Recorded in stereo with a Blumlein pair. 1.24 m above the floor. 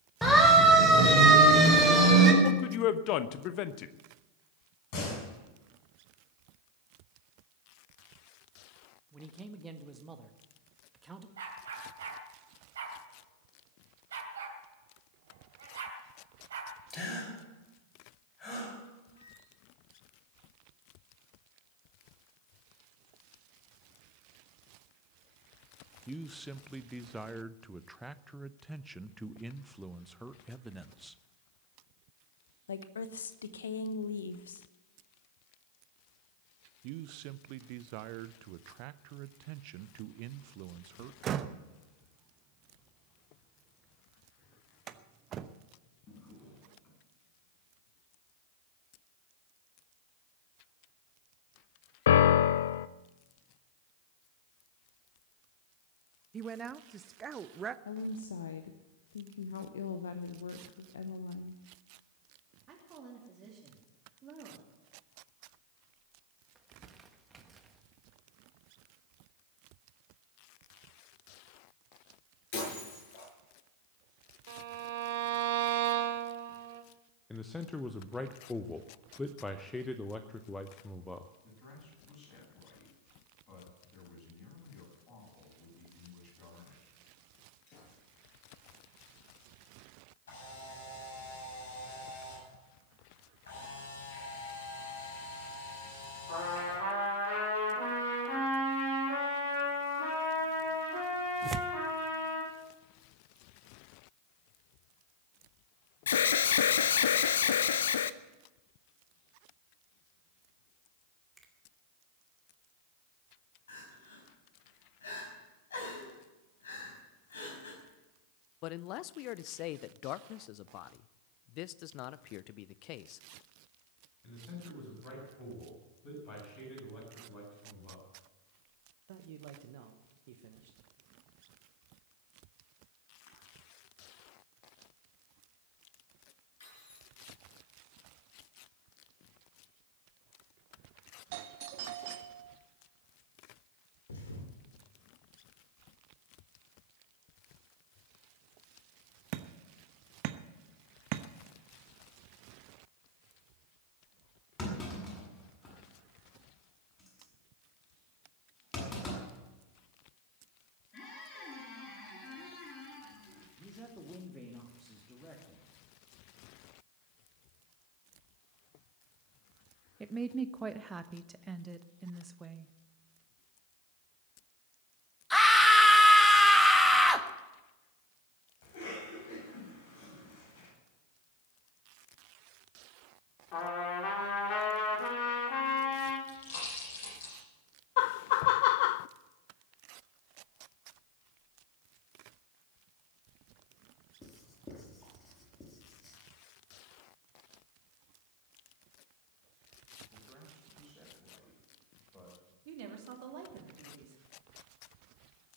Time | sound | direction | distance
0.2 | a siren | 5° left | 5.5 m
2.4 | a man speaking | 40° left | 1.0 m
4.9 | a door slam | 45° left | 7 m
9.1 | a man speaking | 15° right | 1.6 m
11.4 | a dog barking | 65° right | 3.5 m
16.9 | a gasp | 25° left | 8.5 m
19.1 | a squeak | 70° left | 5.5 m
26.1 | a man speaking | 5° right | 0.7 m
32.7 | a woman speaking | 65° left | 0.9 m
36.8 | a man speaking | 45° right | 0.7 m
41.2 | a door slam | 30° right | 0.9 m
46.1 | a drawer | 30° left | 5.5 m
52.1 | a piano | 60° left | 0.5 m
56.3 | a woman speaking | 20° right | 0.6 m
57.9 | a woman speaking | 65° left | 0.8 m
62.7 | a woman speaking | 30° right | 3 m
66.5 | crumpling | 20° right | 1.6 m
72.5 | breaking glass | 45° left | 9 m
74.5 | a violin | 55° right | 1.1 m
77.3 | a man speaking | 10° left | 0.9 m
81.4 | a man speaking | 30° left | 9.5 m
87.7 | a gunshot | 40° left | 9 m
90.3 | a camera shutter | 60° left | 10 m
96.3 | a trumpet | 55° left | 7.5 m
101.4 | tearing paper | 20° right | 0.6 m
106.1 | an alarm | 65° left | 0.6 m
111.4 | a finger snap | 10° right | 2 m
113.7 | crying | 65° left | 5.5 m
118.6 | a man speaking | 40° left | 0.5 m
124.2 | a man speaking | 45° left | 7.5 m
129.1 | a man speaking | 55° right | 1.2 m
133.3 | crushing | 60° left | 7.5 m
136.6 | cutlery clinking | 60° left | 9 m
141.3 | a doorbell | 50° right | 1.0 m
144.1 | a thud | 70° left | 1.9 m
149.3 | hammering | 45° right | 0.9 m
154.6 | a clunk | 20° left | 7 m
160.9 | a squeak | 25° left | 8 m
163.6 | a man speaking | 5° left | 2.5 m
170.0 | a woman speaking | 15° right | 1.0 m
175.3 | a scream | 5° left | 1.6 m
178.6 | a cough | 55° left | 9.5 m
183.5 | a trumpet | 35° left | 3 m
186.3 | a pop | 60° left | 8.5 m
188.0 | laughter | 50° left | 0.5 m
194.2 | writing | 20° left | 7 m
200.1 | a man speaking | 10° left | 5 m
202.7 | a woman speaking | 50° right | 3 m